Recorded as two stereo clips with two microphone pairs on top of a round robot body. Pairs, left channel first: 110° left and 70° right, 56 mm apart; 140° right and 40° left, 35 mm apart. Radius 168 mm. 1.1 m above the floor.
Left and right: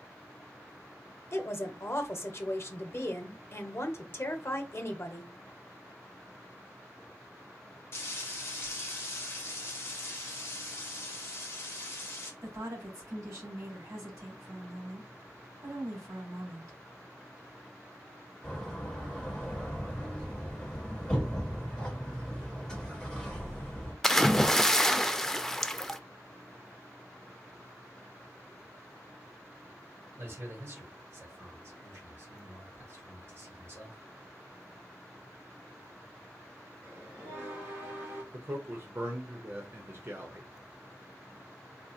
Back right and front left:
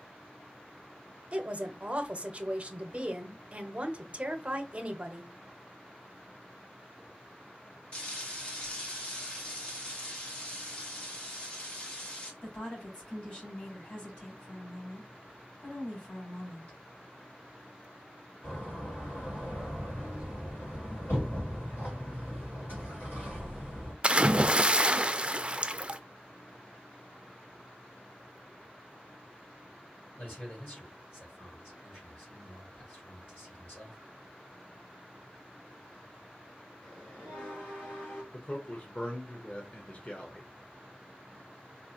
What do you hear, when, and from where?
1.3 s a woman speaking: 75° left, 0.9 m
7.9 s frying: 155° left, 0.7 m
12.4 s a woman speaking: 95° right, 3 m
18.4 s a door slam: 170° right, 1.4 m
24.0 s a splash: 20° left, 0.5 m
30.2 s a man speaking: 115° right, 3 m
36.8 s a bell: 125° right, 1.6 m
38.3 s a man speaking: 90° right, 1.0 m